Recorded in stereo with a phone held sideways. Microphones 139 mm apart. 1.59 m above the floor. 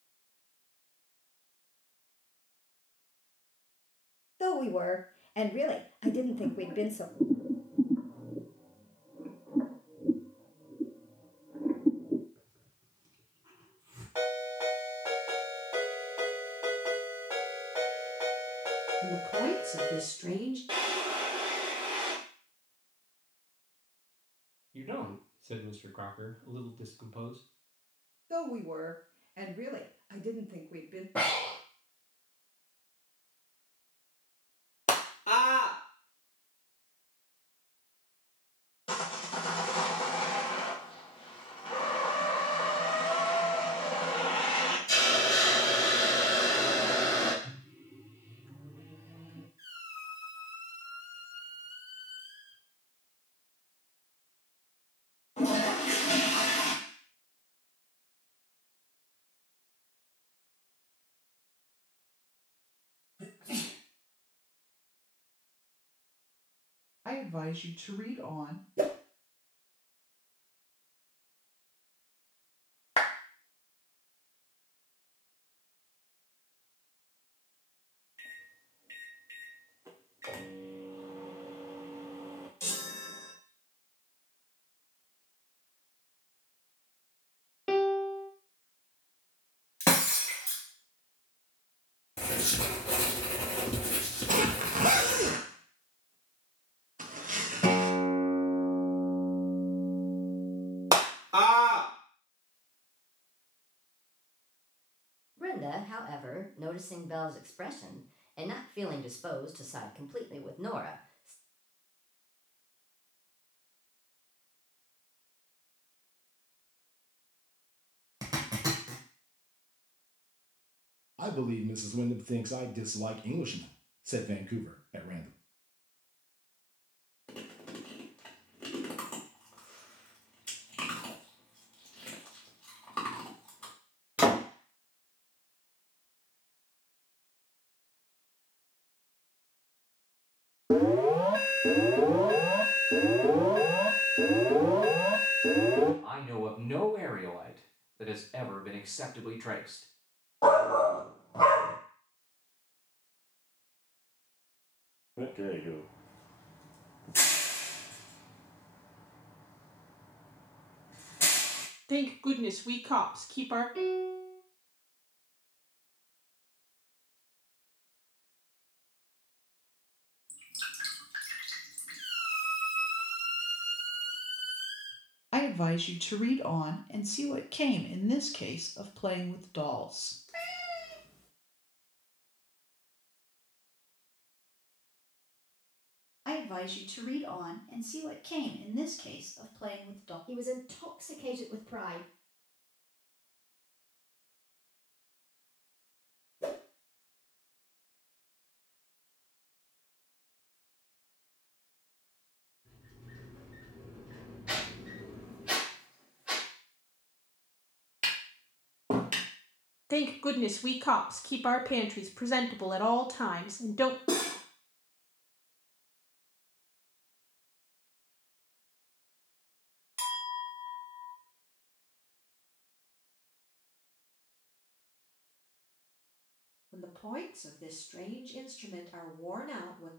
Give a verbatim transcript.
Though we were, and really, I didn't think we'd been so... And the points of this strange... You don't, said Mister Crocker, a little discomposed. Though we were, and really, I didn't think we'd been... Ah! I advise you to read on. Brenda, however, noticing Belle's expression and not feeling disposed to side completely with Nora, I believe Missus Wyndham thinks I dislike Englishmen, said Vancouver at random. I know of no aerolite that has ever been acceptably traced. There you go. Thank goodness we cops keep our... I advise you to read on and see what came in this case of playing with dolls. I advise you to read on and see what came in this case of playing with dolls. He was intoxicated with pride. Thank goodness we cops keep our pantries presentable at all times and don't... When the points of this strange instrument are worn out with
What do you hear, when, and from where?
4.4 s a woman speaking: 55° left (ahead or behind), 0.5 m
6.0 s boiling: 5° left (ahead or behind), 0.8 m
12.3 s a hiss: 25° right (ahead or behind), 2.5 m
14.2 s a ringtone: 15° right (ahead or behind), 2 m
19.0 s a woman speaking: 80° right, 1.4 m
20.7 s a drawer: 35° right (ahead or behind), 1.0 m
24.7 s a man speaking: 50° right (ahead or behind), 0.9 m
28.3 s a woman speaking: 85° right, 0.8 m
31.1 s breathing: 10° left (ahead or behind), 1.2 m
34.9 s a scream: 60° left (ahead or behind), 0.9 m
38.9 s sawing: 40° left (ahead or behind), 0.7 m
44.9 s a hiss: 25° left (ahead or behind), 0.8 m
47.4 s a microwave: 15° right (ahead or behind), 0.5 m
49.6 s a squeak: 25° right (ahead or behind), 0.9 m
55.4 s a toilet flushing: 55° left (ahead or behind), 0.7 m
63.2 s a sneeze: 25° right (ahead or behind), 2 m
67.0 s a woman speaking: 15° right (ahead or behind), 0.7 m
68.8 s a whoosh: 75° right (ahead or behind), 0.7 m
73.0 s a clap: 50° left (ahead or behind), 1.1 m
78.2 s a microwave: 20° right (ahead or behind), 0.6 m
82.6 s a chime: 20° left (ahead or behind), 0.8 m
87.7 s a piano: centre (ahead or behind), 0.5 m
89.8 s breaking glass: 20° left (ahead or behind), 1.8 m
92.2 s writing: 45° left (ahead or behind), 1.4 m
94.3 s a zipper: 70° right (ahead or behind), 0.5 m
97.6 s a guitar: 40° left (ahead or behind), 2 m
100.9 s a scream: 25° right (ahead or behind), 1.9 m
105.4 s a woman speaking: 5° right (ahead or behind), 0.9 m
118.2 s a zipper: 30° right (ahead or behind), 1.0 m
121.2 s a man speaking: 75° right (ahead or behind), 0.7 m
127.3 s chewing: 10° left (ahead or behind), 1.4 m
134.2 s a door slam: 10° right (ahead or behind), 1.3 m
140.7 s an alarm: 25° right (ahead or behind), 0.6 m
146.0 s a man speaking: centre (ahead or behind), 1.4 m
150.4 s a shout: 30° left (ahead or behind), 0.8 m
155.2 s a rattle: 15° left (ahead or behind), 0.7 m
161.9 s a woman speaking: 30° right (ahead or behind), 0.7 m
163.8 s a piano: 10° left (ahead or behind), 2.0 m
170.3 s dripping: 40° right (ahead or behind), 1.4 m
172.0 s a squeak: centre (ahead or behind), 1.6 m
175.3 s a woman speaking: 50° left (ahead or behind), 0.6 m
180.3 s a cat meowing: 5° left (ahead or behind), 1.1 m
186.2 s a woman speaking: 30° left (ahead or behind), 1.4 m
190.3 s a woman speaking: 40° right (ahead or behind), 1.5 m
196.4 s a whoosh: 15° left (ahead or behind), 1.6 m
202.7 s a sliding door: 5° right (ahead or behind), 2 m
204.5 s a whoosh: 10° right (ahead or behind), 1.1 m
208.0 s tapping: 65° right (ahead or behind), 1.1 m
209.9 s a woman speaking: 20° left (ahead or behind), 0.6 m
214.1 s cutlery clinking: 30° left (ahead or behind), 1.2 m
220.0 s a clink: 15° right (ahead or behind), 1.2 m
226.7 s a woman speaking: 45° left (ahead or behind), 0.9 m